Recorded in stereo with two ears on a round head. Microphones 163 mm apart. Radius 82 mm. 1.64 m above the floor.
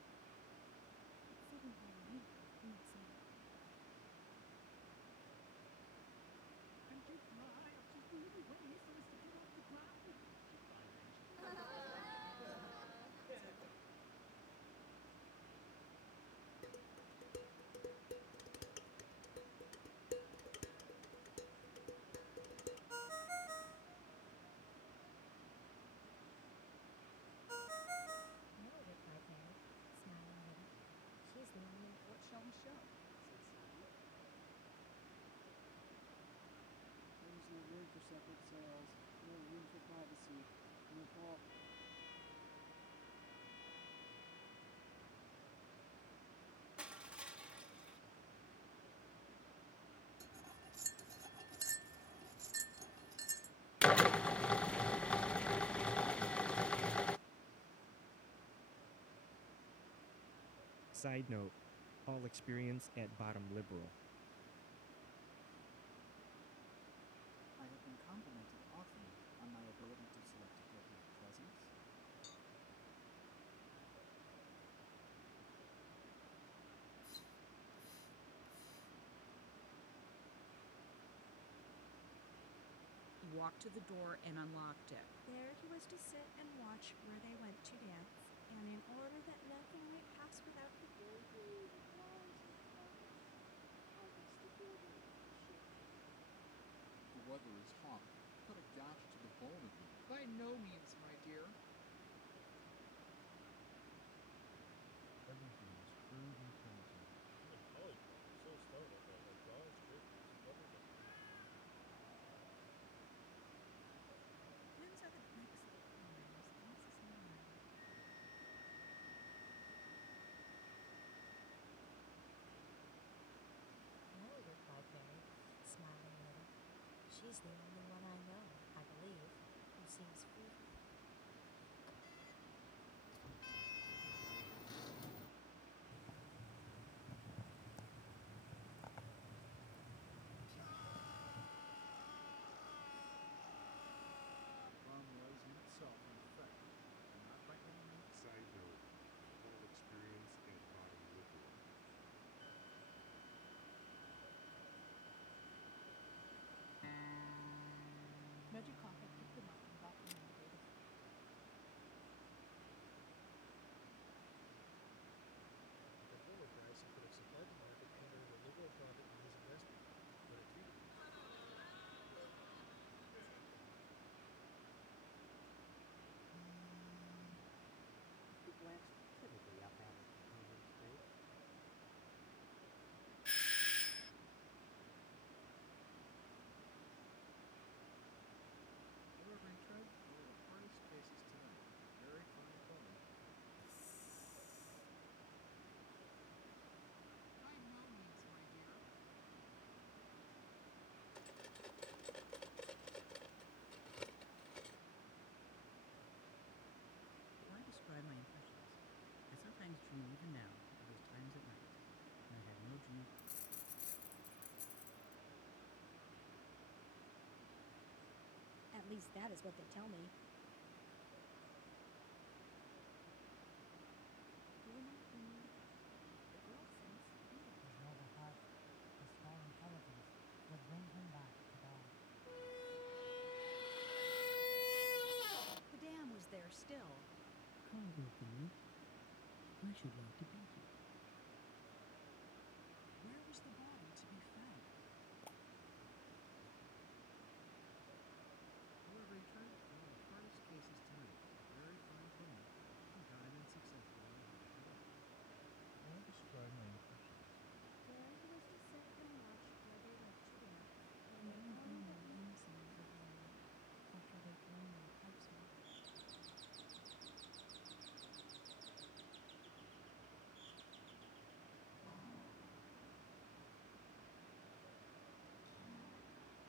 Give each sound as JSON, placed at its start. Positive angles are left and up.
{"t": 1.3, "sound": "a woman speaking", "side_deg": -35}
{"t": 6.9, "sound": "a man speaking", "side_deg": -85}
{"t": 11.3, "sound": "laughter", "side_deg": -20}
{"t": 16.6, "sound": "dishes clattering", "side_deg": 50}
{"t": 22.9, "sound": "a ringtone", "side_deg": -15}
{"t": 28.6, "sound": "a woman speaking", "side_deg": 50}
{"t": 32.1, "sound": "a man speaking", "side_deg": 20}
{"t": 37.2, "sound": "a woman speaking", "side_deg": -35}
{"t": 41.5, "sound": "a trumpet", "side_deg": 70}
{"t": 46.8, "sound": "crushing", "side_deg": -5}
{"t": 50.2, "sound": "cutlery clinking", "side_deg": -20}
{"t": 53.8, "sound": "a drill", "side_deg": 5}
{"t": 60.9, "sound": "a man speaking", "side_deg": -45}
{"t": 67.6, "sound": "a man speaking", "side_deg": -20}
{"t": 72.2, "sound": "a cowbell", "side_deg": 85}
{"t": 77.0, "sound": "a splash", "side_deg": 20}
{"t": 83.2, "sound": "a woman speaking", "side_deg": -70}
{"t": 85.3, "sound": "a woman speaking", "side_deg": 70}
{"t": 91.0, "sound": "a woman speaking", "side_deg": -25}
{"t": 97.0, "sound": "a man speaking", "side_deg": 35}
{"t": 100.1, "sound": "a woman speaking", "side_deg": 60}
{"t": 105.3, "sound": "a man speaking", "side_deg": 25}
{"t": 107.4, "sound": "a man speaking", "side_deg": 40}
{"t": 110.9, "sound": "a cat meowing", "side_deg": 30}
{"t": 114.8, "sound": "a woman speaking", "side_deg": 55}
{"t": 117.8, "sound": "a flute", "side_deg": 25}
{"t": 124.1, "sound": "a woman speaking", "side_deg": 25}
{"t": 130.7, "sound": "a sliding door", "side_deg": 25}
{"t": 135.9, "sound": "boiling", "side_deg": 20}
{"t": 140.5, "sound": "a scream", "side_deg": 50}
{"t": 144.8, "sound": "a man speaking", "side_deg": -75}
{"t": 148.1, "sound": "a man speaking", "side_deg": -60}
{"t": 152.4, "sound": "a flute", "side_deg": -40}
{"t": 156.8, "sound": "a guitar", "side_deg": 70}
{"t": 158.5, "sound": "a woman speaking", "side_deg": 5}
{"t": 160.1, "sound": "a camera shutter", "side_deg": 40}
{"t": 166.0, "sound": "a man speaking", "side_deg": 85}
{"t": 170.8, "sound": "laughter", "side_deg": 85}
{"t": 176.3, "sound": "a phone buzzing", "side_deg": 15}
{"t": 178.5, "sound": "a man speaking", "side_deg": 15}
{"t": 183.2, "sound": "a doorbell", "side_deg": 5}
{"t": 189.2, "sound": "a man speaking", "side_deg": -85}
{"t": 193.6, "sound": "a hiss", "side_deg": 40}
{"t": 197.4, "sound": "a woman speaking", "side_deg": 75}
{"t": 201.2, "sound": "cutlery clinking", "side_deg": 5}
{"t": 207.4, "sound": "a man speaking", "side_deg": 80}
{"t": 213.2, "sound": "a dropped coin", "side_deg": 50}
{"t": 218.7, "sound": "a woman speaking", "side_deg": -35}
{"t": 224.7, "sound": "a woman speaking", "side_deg": -10}
{"t": 227.6, "sound": "a man speaking", "side_deg": 15}
{"t": 232.3, "sound": "a squeak", "side_deg": 25}
{"t": 235.7, "sound": "a woman speaking", "side_deg": 0}
{"t": 237.7, "sound": "a man speaking", "side_deg": 35}
{"t": 243.0, "sound": "a woman speaking", "side_deg": 60}
{"t": 245.2, "sound": "a pop", "side_deg": 10}
{"t": 248.9, "sound": "a man speaking", "side_deg": 60}
{"t": 255.8, "sound": "a man speaking", "side_deg": 50}
{"t": 257.9, "sound": "a woman speaking", "side_deg": 55}
{"t": 261.2, "sound": "a woman speaking", "side_deg": -40}
{"t": 265.6, "sound": "a doorbell", "side_deg": -80}
{"t": 271.7, "sound": "dripping", "side_deg": 15}